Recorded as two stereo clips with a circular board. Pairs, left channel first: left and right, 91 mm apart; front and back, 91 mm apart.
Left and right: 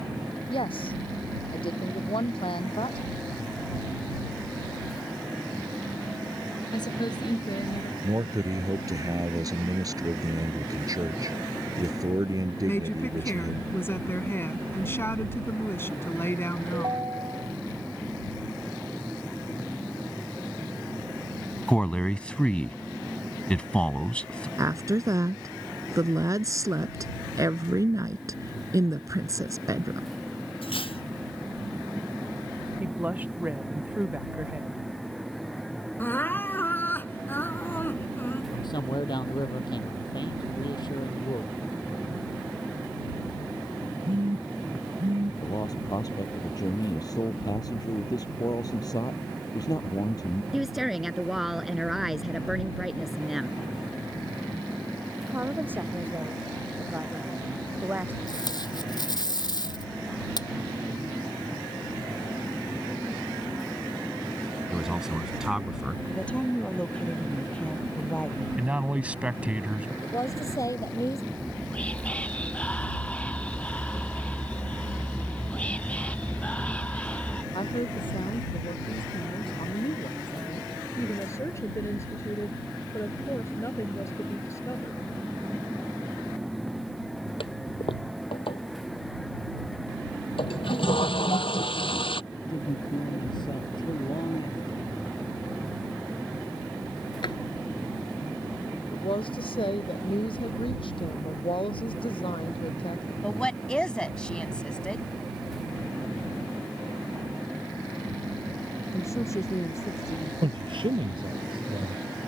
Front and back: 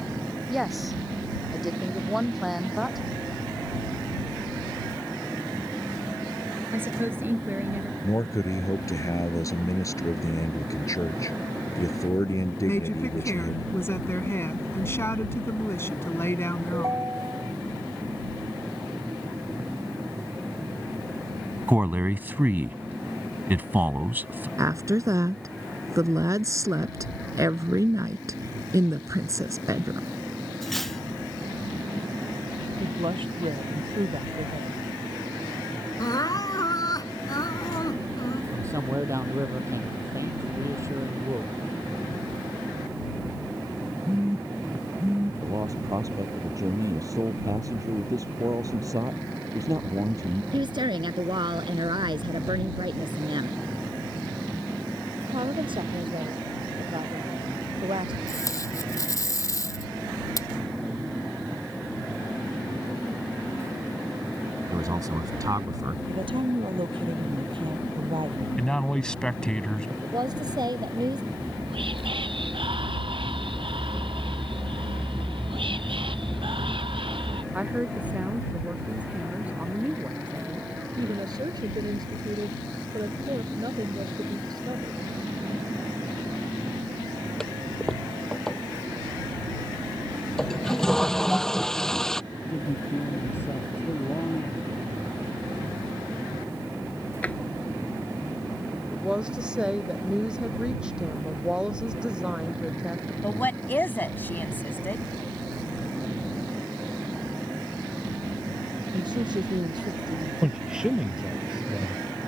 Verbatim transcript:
Yes, I did think of one plan, but... I suppose that you could never... Nor could he hope to have as a minister of the Anglican Church the authority and dignity Major which Pitcairn had... was at their head and shouted to the militia to lay down their arms. Corollary three. It follows... After that, the lads slept every night in the princess' bedroom. He blushed red and threw back her head. Somewhere down the river came a faint, reassuring whoop. The lost prospect of a journey as sole passenger with this quarrelsome sot was not wanting. He was staring at the wall, and her eyes had a burning brightness in them. Call them seconds ago. The west. There was also a photographer. By the time you are located in the camp, the wagon. And not only spectators. It was to say that news. I heard the sound of the workers' hammers on the new one. Even a search had been instituted, but of course nothing was to be discovered. Didn't feel himself too long. It was to say that news had reached him of Wallace's design to attack. But what is it? She insisted.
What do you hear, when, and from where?
0.5 s a woman speaking: 90° left
6.7 s a woman speaking: 115° left
8.0 s a man speaking: 45° right
12.7 s a woman speaking: 45° left
16.7 s a ringtone: 125° right
21.7 s a man speaking: 150° left
24.6 s a woman speaking: 135° right
30.6 s cutlery clinking: 90° left
32.8 s a woman speaking: 160° right
36.0 s crying: 30° left
38.5 s a man speaking: 125° left
44.0 s a phone buzzing: 115° right
45.4 s a man speaking: 130° left
50.5 s a woman speaking: 175° right
55.3 s a woman speaking: 160° right
58.3 s tape being pulled: 50° left
64.7 s a man speaking: 170° right
66.1 s a woman speaking: 165° left
68.6 s a man speaking: 55° right
70.0 s a woman speaking: 140° left
71.3 s whispering: 165° left
77.5 s a woman speaking: 105° left
81.0 s a woman speaking: 145° left
87.4 s a toilet flushing: 85° left
92.3 s a man speaking: 60° left
97.2 s a drawer: 75° left
98.9 s a woman speaking: 100° left
103.2 s a woman speaking: 25° left
108.9 s a woman speaking: 145° left
110.4 s a man speaking: 100° right